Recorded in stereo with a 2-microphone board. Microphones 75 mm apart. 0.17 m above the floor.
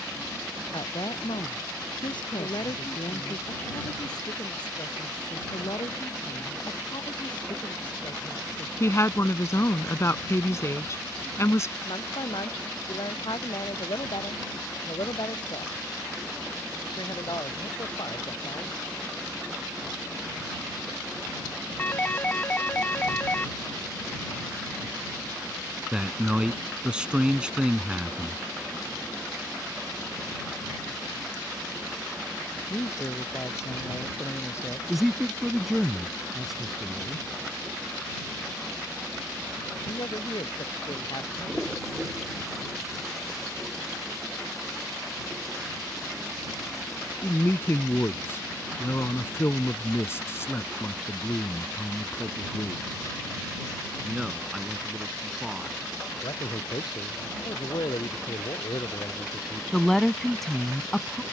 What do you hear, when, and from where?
0.7 s a woman speaking: 80° left; by 3.4 s 75° left (ahead or behind)
2.4 s a woman speaking: 65° left (ahead or behind)
5.5 s a woman speaking: 75° left (ahead or behind)
8.8 s a woman speaking: 40° left (ahead or behind)
11.8 s a woman speaking: 80° left
17.0 s a man speaking: 65° left (ahead or behind)
21.8 s a phone ringing: 20° left (ahead or behind)
25.9 s a man speaking: 15° right (ahead or behind)
32.7 s a man speaking: 35° left (ahead or behind)
34.9 s a man speaking: 5° right (ahead or behind)
39.9 s a man speaking: 65° left (ahead or behind)
41.4 s a toilet flushing: centre (ahead or behind)
47.2 s a man speaking: 35° left (ahead or behind)
54.0 s a man speaking: 5° right (ahead or behind)
56.2 s a man speaking: 70° left (ahead or behind)
59.7 s a woman speaking: 5° left (ahead or behind)